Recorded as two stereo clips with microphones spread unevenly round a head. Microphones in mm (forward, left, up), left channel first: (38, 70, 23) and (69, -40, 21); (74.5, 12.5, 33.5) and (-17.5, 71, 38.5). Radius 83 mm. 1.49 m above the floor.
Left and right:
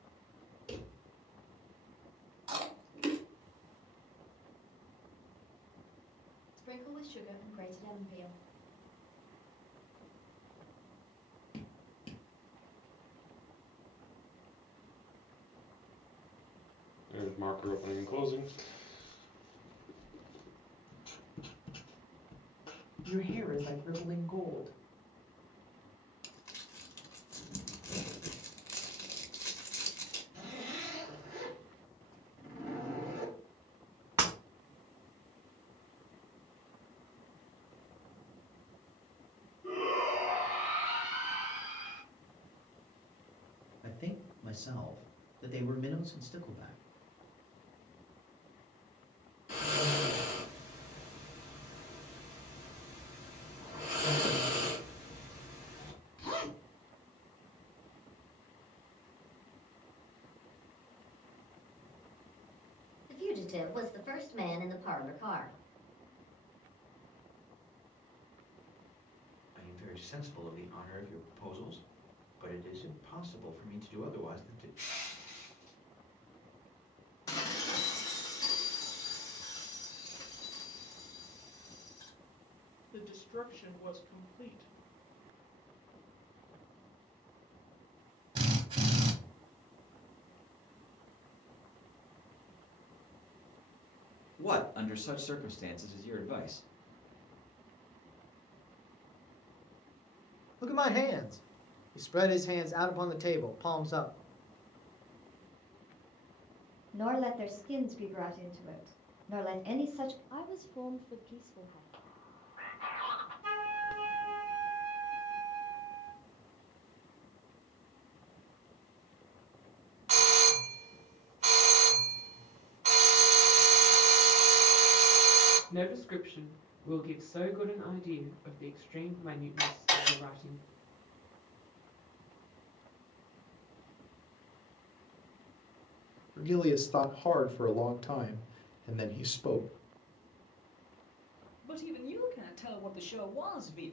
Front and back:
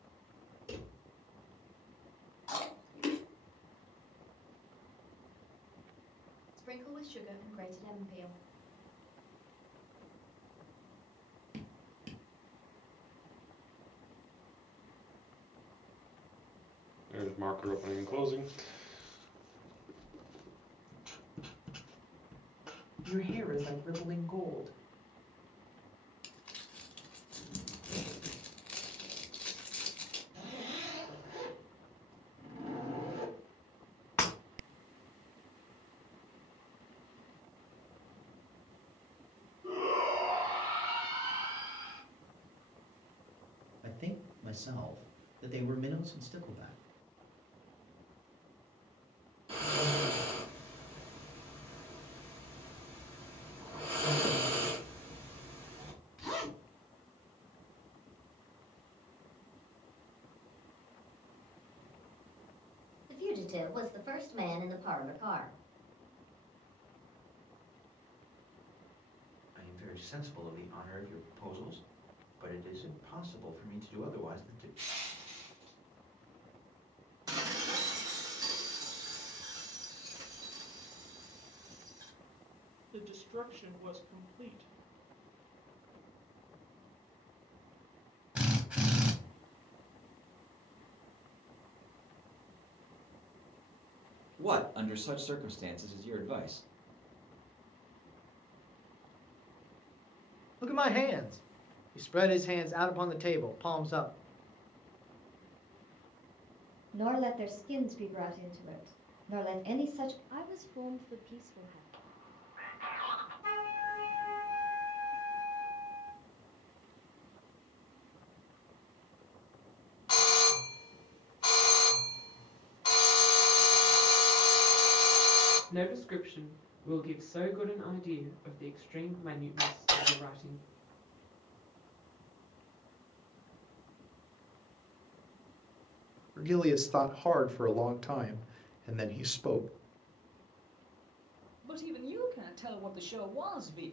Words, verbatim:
Sprinkle with sugar and grated lemon peel. There's marker opening and closing. Your hair is like rippling gold. I think myself that they were minnows and stickleback. The fugitive was the first man in the parlor car. I am very sensible of the honor of your proposals, but it is impossible for me to do otherwise than to... The destruction was complete. What, under such circumstances, is your advice? Look at my hands. He spread his hands out upon the table, palms up. Nor let their skins be brought into it, nor let any such... I was formed for peaceful health. No description will give so good an idea of the extreme minuteness of the writing. Virgilius thought hard for a long time, and then he spoke. But even you can't tell what the show was, Vito.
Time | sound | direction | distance
0.7 | a drawer | 175° right | 1.2 m
2.5 | chewing | 100° right | 1.3 m
6.6 | a woman speaking | 65° left | 1.9 m
11.5 | dripping | 160° left | 0.7 m
17.1 | writing | 65° left | 0.8 m
23.1 | a woman speaking | 60° left | 2 m
26.2 | crumpling | 45° left | 0.9 m
30.3 | a zipper | 120° left | 1.9 m
34.2 | breaking glass | 70° right | 0.8 m
39.6 | a shout | 90° left | 2.5 m
43.8 | a man speaking | 145° left | 1.4 m
49.5 | snoring | 115° left | 2.0 m
56.2 | a zipper | 60° left | 2 m
63.1 | a woman speaking | 100° left | 3 m
69.5 | a man speaking | 80° left | 2.5 m
74.8 | crushing | 125° left | 2 m
77.3 | dishes clattering | 135° left | 0.6 m
82.9 | a woman speaking | 130° left | 0.9 m
88.3 | a drill | 130° right | 0.8 m
94.4 | a man speaking | 115° left | 1.0 m
100.6 | a man speaking | 45° left | 0.7 m
106.9 | a woman speaking | 155° right | 0.9 m
110.3 | a woman speaking | 165° left | 0.5 m
111.9 | a man speaking | 165° left | 1.2 m
113.4 | a flute | 85° left | 1.7 m
120.1 | a doorbell | 80° right | 0.6 m
125.7 | a woman speaking | 55° left | 1.3 m
129.6 | a camera shutter | 100° left | 3 m
136.4 | a man speaking | 65° left | 0.7 m
141.6 | a man speaking | 100° left | 1.0 m